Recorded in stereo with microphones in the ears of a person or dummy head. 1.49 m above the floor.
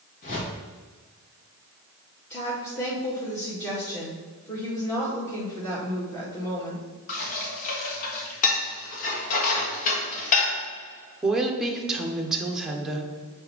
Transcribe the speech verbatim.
Tad was thankful for the suggestion, for he was not looking for that move at the moment. Boil beef tongue until tender.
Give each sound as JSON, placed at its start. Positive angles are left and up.
{"t": 0.2, "sound": "a whoosh", "side_deg": 45, "distance_m": 2.5}
{"t": 2.3, "sound": "a woman speaking", "side_deg": 20, "distance_m": 2.0}
{"t": 7.1, "sound": "dishes clattering", "side_deg": 45, "distance_m": 1.5}
{"t": 11.2, "sound": "a woman speaking", "side_deg": -5, "distance_m": 1.0}